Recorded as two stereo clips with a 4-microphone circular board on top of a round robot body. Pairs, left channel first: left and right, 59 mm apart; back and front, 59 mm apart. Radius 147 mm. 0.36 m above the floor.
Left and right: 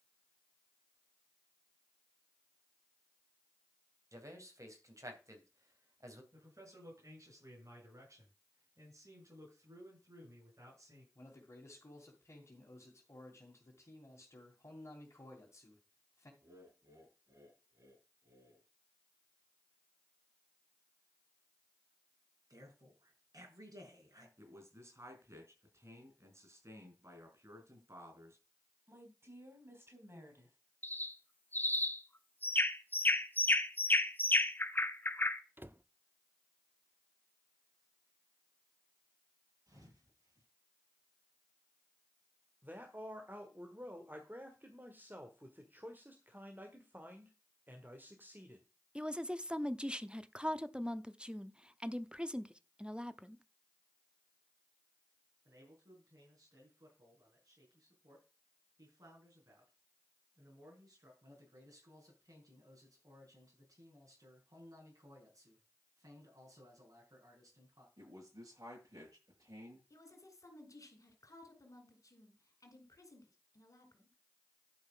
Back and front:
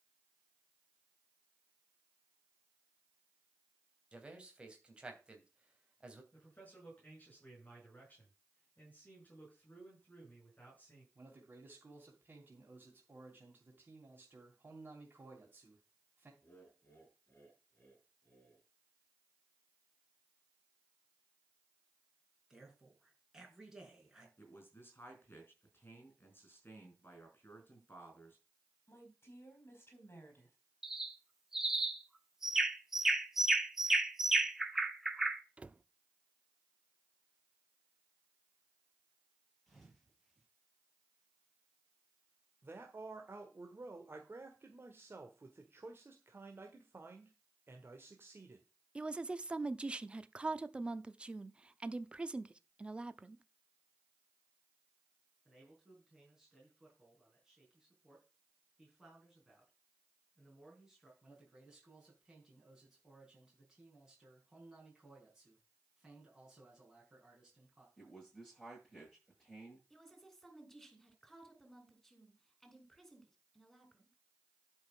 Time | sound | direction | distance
4.1 | a man speaking | 70° right | 3.5 m
6.3 | a man speaking | 115° right | 7 m
11.2 | a man speaking | 50° left | 3 m
16.4 | laughter | 125° right | 5.5 m
22.5 | a woman speaking | 80° right | 5.5 m
24.4 | a man speaking | 125° right | 5 m
28.9 | a woman speaking | 130° right | 4.5 m
30.8 | a bird | 80° left | 1.5 m
35.6 | a cupboard door | 60° right | 0.8 m
39.7 | a thud | 95° right | 5.5 m
42.6 | a man speaking | 40° right | 1.7 m
49.0 | a woman speaking | 45° right | 1.0 m
55.5 | a man speaking | 80° right | 5 m
61.2 | a man speaking | 80° right | 5 m
68.0 | a man speaking | 95° right | 8 m
69.9 | a woman speaking | 95° left | 3.5 m